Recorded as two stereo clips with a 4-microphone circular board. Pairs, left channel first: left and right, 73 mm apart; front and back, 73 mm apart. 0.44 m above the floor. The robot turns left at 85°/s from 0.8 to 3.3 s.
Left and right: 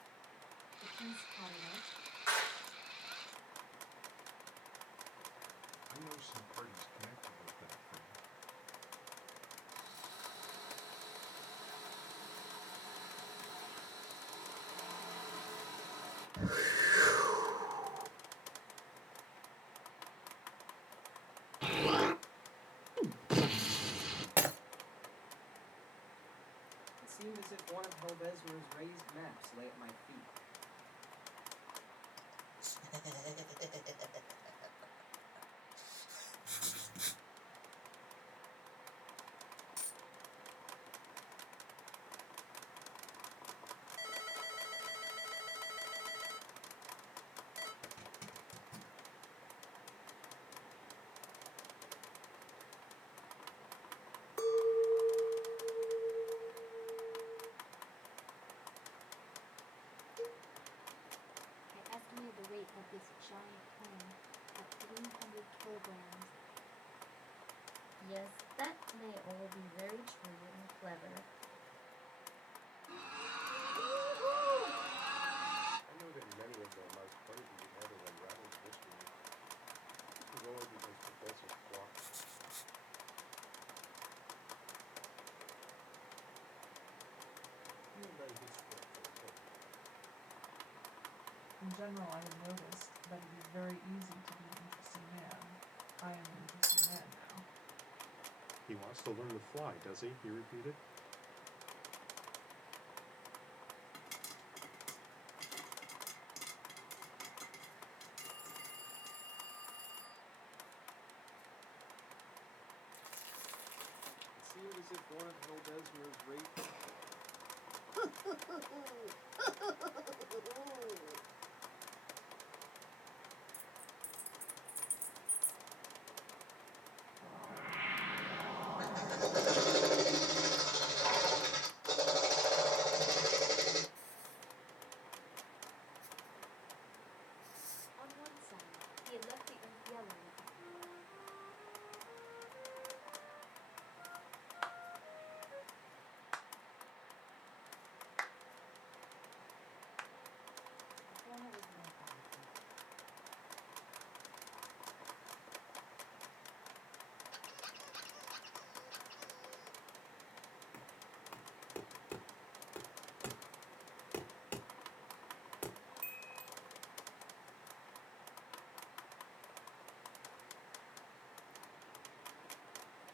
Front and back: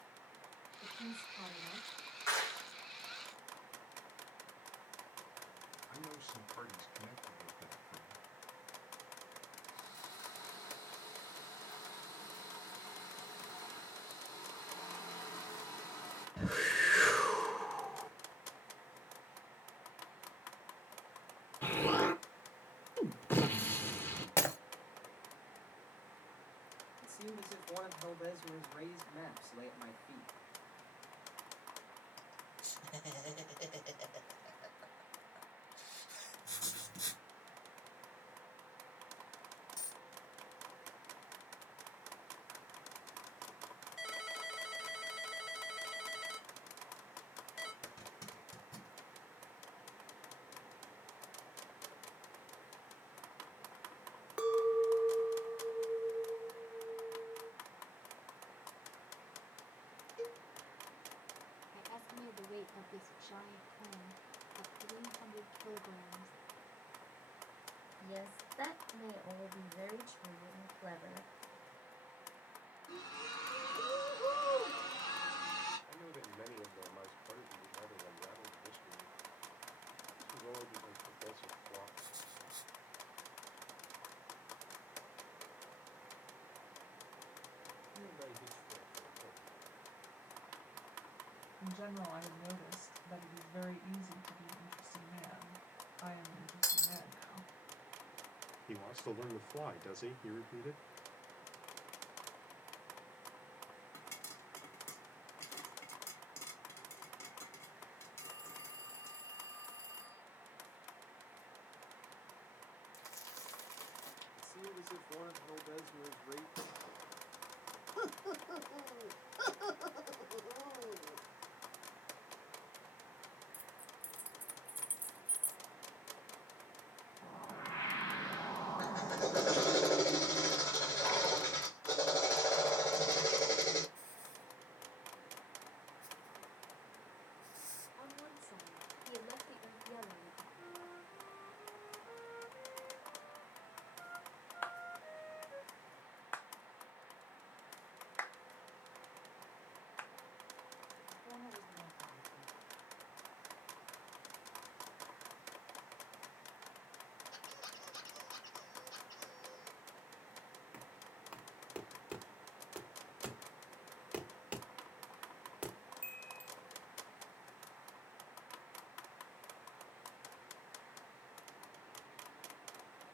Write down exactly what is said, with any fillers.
The prince caught it up. I know some parties connected with that thing. It seemed as if one of Helbezra's raised maps lay at my feet. The weight of this giant cone at three hundred kilograms. Yes, that may all be very true and clever. I know that many of them are crazy together and rattled history. Lord, even Professor Clark. You're very disrespectful. In general, I have noticed that it is very easy to be an interesting man. I am an interesting man now. He wants to learn to fly, does he? He repeated. It seemed as if one of Helbezra's raped.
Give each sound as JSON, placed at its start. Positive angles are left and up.
{"t": 0.8, "sound": "a woman speaking", "azimuth_deg": 180, "distance_m": 3.0}
{"t": 2.3, "sound": "a clap", "azimuth_deg": 40, "distance_m": 1.8}
{"t": 5.9, "sound": "a man speaking", "azimuth_deg": -50, "distance_m": 4.0}
{"t": 9.7, "sound": "sawing", "azimuth_deg": -45, "distance_m": 3.0}
{"t": 16.4, "sound": "a whoosh", "azimuth_deg": -85, "distance_m": 0.7}
{"t": 21.6, "sound": "an explosion", "azimuth_deg": -15, "distance_m": 0.8}
{"t": 24.4, "sound": "breaking glass", "azimuth_deg": -35, "distance_m": 0.7}
{"t": 27.0, "sound": "a man speaking", "azimuth_deg": -50, "distance_m": 2.0}
{"t": 32.2, "sound": "laughter", "azimuth_deg": -65, "distance_m": 2.0}
{"t": 36.5, "sound": "writing", "azimuth_deg": -15, "distance_m": 3.0}
{"t": 39.8, "sound": "a dropped coin", "azimuth_deg": 5, "distance_m": 1.1}
{"t": 44.0, "sound": "a ringtone", "azimuth_deg": -100, "distance_m": 0.9}
{"t": 47.8, "sound": "a zipper", "azimuth_deg": -35, "distance_m": 5.0}
{"t": 54.4, "sound": "a clink", "azimuth_deg": 110, "distance_m": 0.6}
{"t": 60.2, "sound": "a cowbell", "azimuth_deg": -50, "distance_m": 2.0}
{"t": 61.7, "sound": "a woman speaking", "azimuth_deg": -30, "distance_m": 4.0}
{"t": 68.0, "sound": "a woman speaking", "azimuth_deg": -155, "distance_m": 1.8}
{"t": 72.9, "sound": "a splash", "azimuth_deg": -25, "distance_m": 3.5}
{"t": 75.9, "sound": "a man speaking", "azimuth_deg": -65, "distance_m": 2.0}
{"t": 82.0, "sound": "writing", "azimuth_deg": 180, "distance_m": 0.5}
{"t": 87.9, "sound": "a man speaking", "azimuth_deg": -130, "distance_m": 1.3}
{"t": 91.6, "sound": "a woman speaking", "azimuth_deg": -65, "distance_m": 2.0}
{"t": 96.6, "sound": "breaking glass", "azimuth_deg": -40, "distance_m": 1.0}
{"t": 98.7, "sound": "a man speaking", "azimuth_deg": -45, "distance_m": 0.8}
{"t": 103.9, "sound": "a pop", "azimuth_deg": -5, "distance_m": 1.4}
{"t": 108.2, "sound": "a phone ringing", "azimuth_deg": -70, "distance_m": 2.0}
{"t": 112.9, "sound": "crumpling", "azimuth_deg": -30, "distance_m": 1.3}
{"t": 114.4, "sound": "a man speaking", "azimuth_deg": 30, "distance_m": 1.0}
{"t": 116.6, "sound": "a gunshot", "azimuth_deg": -15, "distance_m": 2.5}
{"t": 118.0, "sound": "laughter", "azimuth_deg": -25, "distance_m": 3.0}
{"t": 123.5, "sound": "keys jangling", "azimuth_deg": -125, "distance_m": 0.6}
{"t": 127.2, "sound": "a whoosh", "azimuth_deg": -35, "distance_m": 4.5}
{"t": 128.8, "sound": "a drill", "azimuth_deg": -50, "distance_m": 3.0}
{"t": 133.9, "sound": "a hiss", "azimuth_deg": -55, "distance_m": 3.5}
{"t": 138.0, "sound": "a woman speaking", "azimuth_deg": -20, "distance_m": 2.0}
{"t": 140.6, "sound": "a flute", "azimuth_deg": -45, "distance_m": 2.0}
{"t": 144.6, "sound": "a clap", "azimuth_deg": -5, "distance_m": 0.6}
{"t": 151.1, "sound": "a woman speaking", "azimuth_deg": -50, "distance_m": 3.0}
{"t": 157.3, "sound": "a squeak", "azimuth_deg": -30, "distance_m": 4.0}
{"t": 160.7, "sound": "knocking", "azimuth_deg": 125, "distance_m": 0.9}
{"t": 166.0, "sound": "a chime", "azimuth_deg": 35, "distance_m": 0.6}